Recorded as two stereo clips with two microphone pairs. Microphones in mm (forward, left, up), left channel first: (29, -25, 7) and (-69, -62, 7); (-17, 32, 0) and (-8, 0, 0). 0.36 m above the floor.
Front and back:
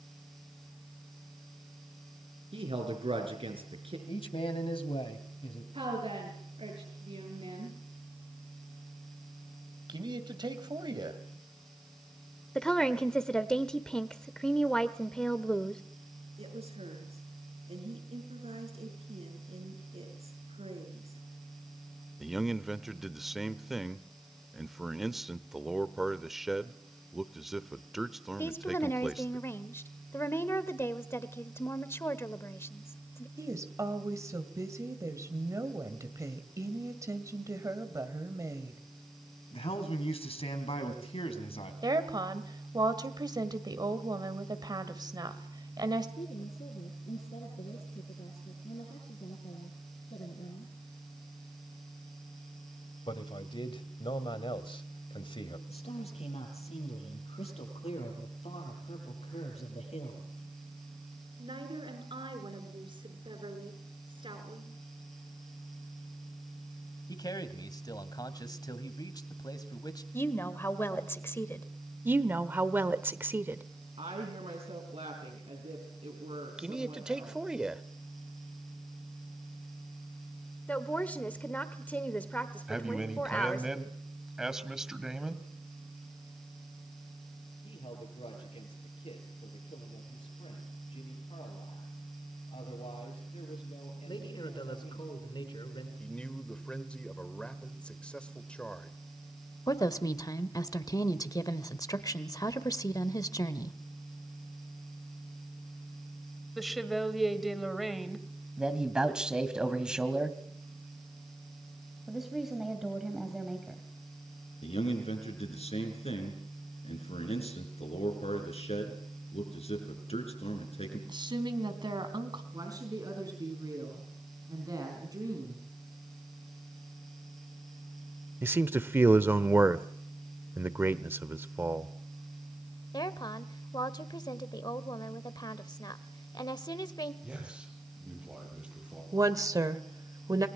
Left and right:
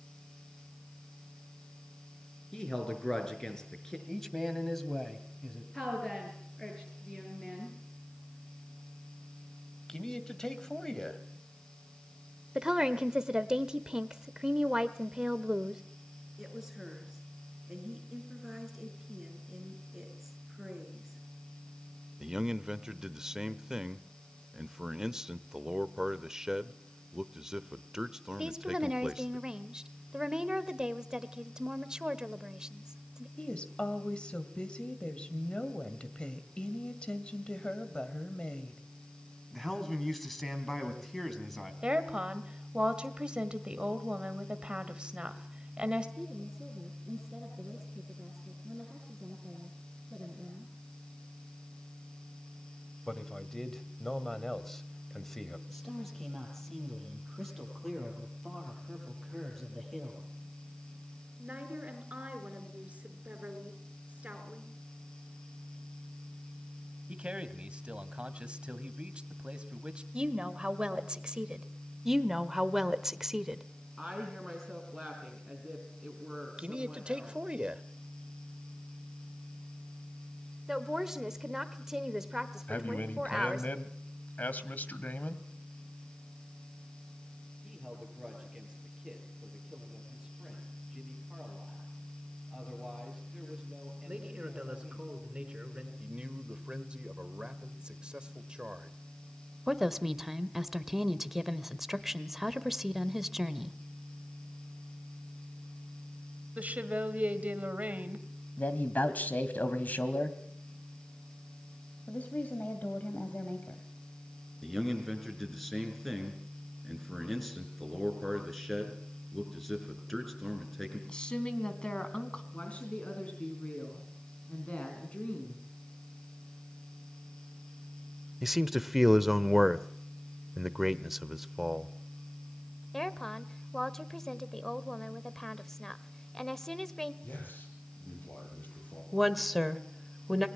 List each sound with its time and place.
2.5 s a man speaking: 175° left, 4.5 m
4.1 s a man speaking: 25° left, 2.5 m
5.7 s a woman speaking: straight behind, 6.5 m
9.9 s a man speaking: 170° left, 2.5 m
12.6 s a woman speaking: 55° right, 0.9 m
16.4 s a woman speaking: 160° right, 6.5 m
22.2 s a man speaking: 85° right, 0.8 m
28.4 s a woman speaking: 30° right, 1.2 m
33.4 s a woman speaking: 150° left, 2 m
39.5 s a man speaking: 20° left, 3.5 m
41.8 s a woman speaking: 130° right, 1.9 m
46.2 s a woman speaking: straight ahead, 9.5 m
53.1 s a man speaking: 25° left, 1.7 m
55.7 s a man speaking: 25° left, 8 m
61.4 s a woman speaking: 125° right, 5 m
67.1 s a man speaking: 25° right, 1.8 m
70.1 s a woman speaking: 35° right, 1.7 m
72.0 s a woman speaking: 135° right, 1.0 m
74.0 s a woman speaking: 165° right, 3.5 m
76.6 s a man speaking: 85° right, 1.0 m
80.7 s a woman speaking: 30° right, 1.3 m
82.7 s a man speaking: 120° left, 1.9 m
87.6 s a man speaking: 15° left, 7 m
94.0 s a man speaking: 15° right, 5 m
96.0 s a man speaking: 50° right, 1.6 m
99.7 s a woman speaking: straight ahead, 1.3 m
106.6 s a woman speaking: 70° right, 1.9 m
108.6 s a man speaking: 120° left, 2 m
112.1 s a woman speaking: 115° left, 2.5 m
114.6 s a man speaking: 20° left, 5.5 m
121.1 s a woman speaking: 165° left, 2.5 m
122.5 s a woman speaking: 150° left, 4 m
128.4 s a man speaking: 150° right, 0.8 m
132.9 s a woman speaking: 30° left, 1.1 m
137.2 s a man speaking: 120° left, 9.5 m
139.1 s a woman speaking: 170° right, 1.5 m